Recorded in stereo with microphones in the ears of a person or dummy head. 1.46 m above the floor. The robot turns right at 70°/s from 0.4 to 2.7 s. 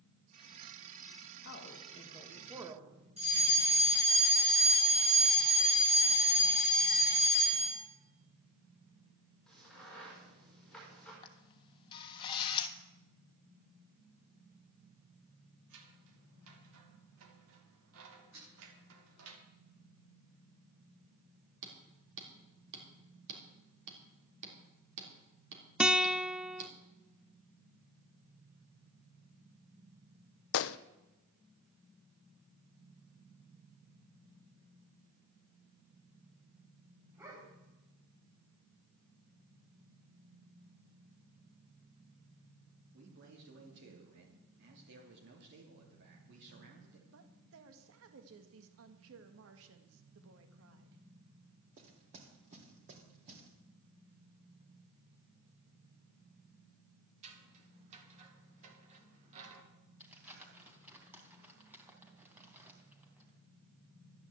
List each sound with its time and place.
1.4 s a man speaking: 115° left, 2 m; by 3.0 s 155° right, 2 m
3.2 s a fire alarm: 35° right (ahead or behind), 7 m
9.5 s a crack: centre (ahead or behind), 6 m
11.2 s a camera shutter: 30° left (ahead or behind), 1.3 m
15.7 s scissors: 80° right, 2.5 m
18.3 s breaking glass: 55° right (ahead or behind), 10 m
21.6 s hammering: 65° right (ahead or behind), 3 m
25.8 s a guitar: centre (ahead or behind), 0.6 m
30.5 s a gunshot: 70° left (ahead or behind), 0.6 m
37.2 s a dog barking: 20° right (ahead or behind), 4 m
42.9 s a man speaking: 60° right (ahead or behind), 2.5 m
47.1 s a woman speaking: 75° right (ahead or behind), 1.9 m
51.8 s knocking: 40° right (ahead or behind), 3 m
57.2 s scissors: 35° right (ahead or behind), 2.5 m
60.0 s crumpling: 10° right (ahead or behind), 2.5 m